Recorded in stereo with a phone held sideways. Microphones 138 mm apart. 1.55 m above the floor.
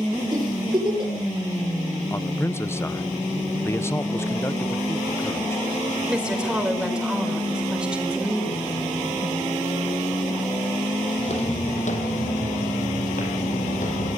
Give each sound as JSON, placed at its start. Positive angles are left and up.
{"t": 0.3, "sound": "a giggle", "side_deg": -35, "distance_m": 9.5}
{"t": 2.1, "sound": "a man speaking", "side_deg": 20, "distance_m": 0.9}
{"t": 6.1, "sound": "a woman speaking", "side_deg": -5, "distance_m": 5.5}
{"t": 11.2, "sound": "footsteps", "side_deg": 50, "distance_m": 4.0}